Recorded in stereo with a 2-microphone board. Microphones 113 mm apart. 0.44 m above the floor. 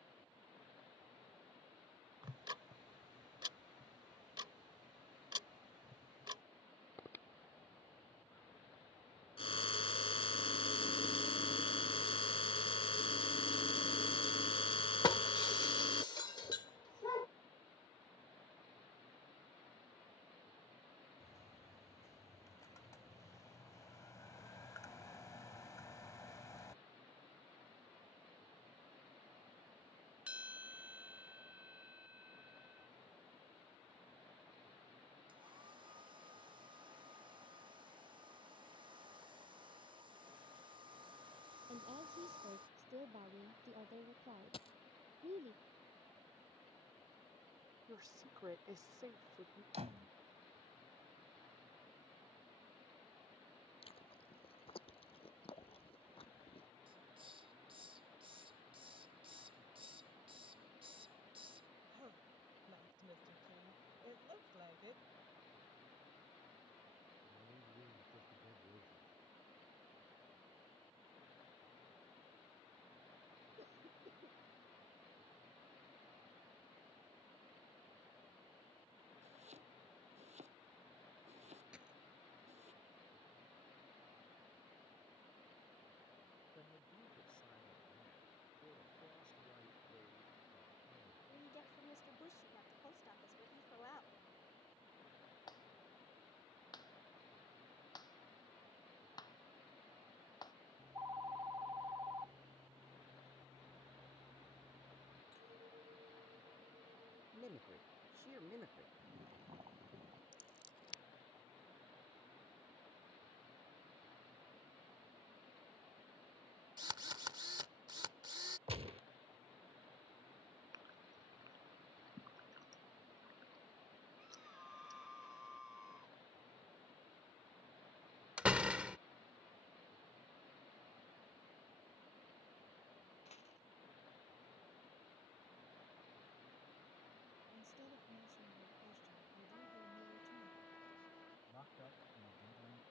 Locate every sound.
2.2 s ticking: 40° right (ahead or behind)
7.0 s breathing: 25° left (ahead or behind)
9.4 s a drill: 55° left (ahead or behind)
15.0 s breaking glass: 40° left (ahead or behind)
21.2 s a microwave: 25° left (ahead or behind)
30.3 s a bell: 10° right (ahead or behind)
35.3 s a hair dryer: 45° right (ahead or behind)
41.7 s a woman speaking: 75° right (ahead or behind)
44.5 s a dropped coin: 55° left (ahead or behind)
47.9 s a woman speaking: 30° right (ahead or behind)
49.7 s a door slam: 65° right (ahead or behind)
53.8 s chewing: 55° left (ahead or behind)
56.9 s a hiss: 50° right (ahead or behind)
61.9 s a woman speaking: 40° right (ahead or behind)
67.3 s a man speaking: 45° right (ahead or behind)
73.6 s a cough: 70° right (ahead or behind)
79.2 s chopping: 80° right
81.7 s a dropped coin: 10° right (ahead or behind)
86.5 s a man speaking: 10° left (ahead or behind)
91.3 s a woman speaking: 25° left (ahead or behind)
95.5 s a clap: 35° left (ahead or behind)
100.8 s a phone ringing: 35° right (ahead or behind)
105.3 s a clink: 85° right
107.3 s a man speaking: 25° right (ahead or behind)
109.0 s boiling: 65° right (ahead or behind)
110.3 s scissors: 45° left (ahead or behind)
116.8 s a drill: 40° right (ahead or behind)
118.7 s a gunshot: 55° right (ahead or behind)
120.7 s a gasp: 35° right (ahead or behind)
124.2 s a scream: 5° right (ahead or behind)
128.4 s a door slam: 10° right (ahead or behind)
133.2 s a dropped coin: 75° left (ahead or behind)
137.5 s a woman speaking: 80° right
139.5 s a trumpet: 10° left (ahead or behind)
141.5 s a man speaking: 20° left (ahead or behind)